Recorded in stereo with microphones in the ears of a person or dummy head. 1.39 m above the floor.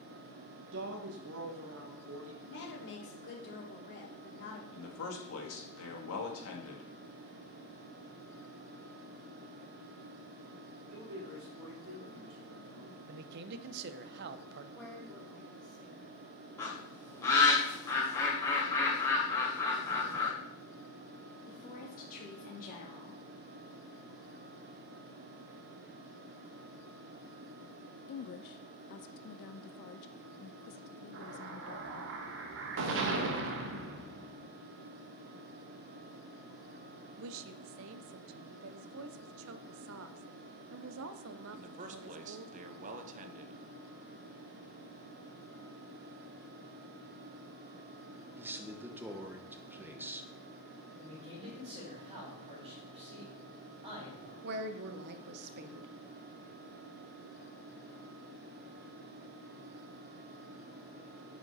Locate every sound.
0.6 s a woman speaking: 70° right (ahead or behind), 0.9 m; by 2.4 s 80° right, 2 m
2.5 s a woman speaking: 60° left (ahead or behind), 2.5 m
4.7 s a man speaking: 85° left, 2 m
10.9 s a man speaking: 75° right (ahead or behind), 3 m
13.1 s a man speaking: 60° right (ahead or behind), 0.6 m
14.7 s a woman speaking: 5° left (ahead or behind), 2.5 m
16.6 s a bird: 15° left (ahead or behind), 1.8 m
21.5 s a woman speaking: 45° left (ahead or behind), 1.7 m
28.1 s a woman speaking: 60° left (ahead or behind), 0.6 m
31.1 s an explosion: 60° right (ahead or behind), 0.9 m
37.2 s a woman speaking: 70° right (ahead or behind), 0.6 m
41.5 s a man speaking: 45° right (ahead or behind), 0.8 m
48.4 s a man speaking: 10° right (ahead or behind), 1.0 m
51.0 s a man speaking: 30° right (ahead or behind), 4 m
54.4 s a woman speaking: 65° right (ahead or behind), 1.0 m